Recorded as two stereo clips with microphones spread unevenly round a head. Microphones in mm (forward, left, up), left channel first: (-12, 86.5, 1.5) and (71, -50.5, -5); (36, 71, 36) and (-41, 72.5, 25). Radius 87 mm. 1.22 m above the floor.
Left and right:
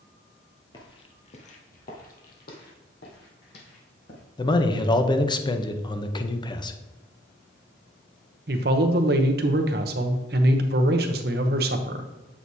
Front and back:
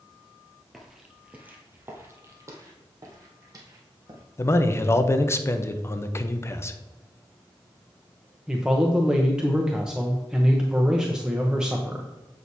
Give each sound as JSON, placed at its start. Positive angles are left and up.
{"t": 0.7, "sound": "footsteps", "azimuth_deg": 80, "distance_m": 1.5}
{"t": 4.4, "sound": "a man speaking", "azimuth_deg": 55, "distance_m": 0.8}
{"t": 8.5, "sound": "a man speaking", "azimuth_deg": -100, "distance_m": 0.8}